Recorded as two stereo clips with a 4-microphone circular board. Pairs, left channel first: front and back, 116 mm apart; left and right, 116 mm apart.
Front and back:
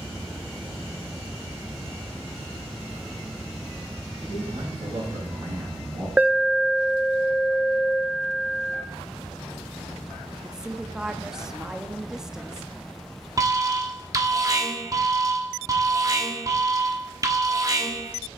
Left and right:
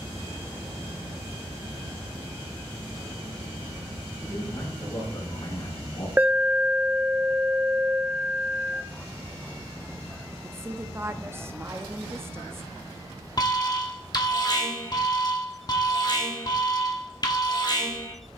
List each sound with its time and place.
4.2 s a man speaking: 160° left, 3 m; by 6.1 s 130° left, 4 m
6.2 s an alarm: 125° right, 0.8 m
10.3 s a woman speaking: 105° right, 0.6 m
13.4 s an alarm: 130° left, 1.2 m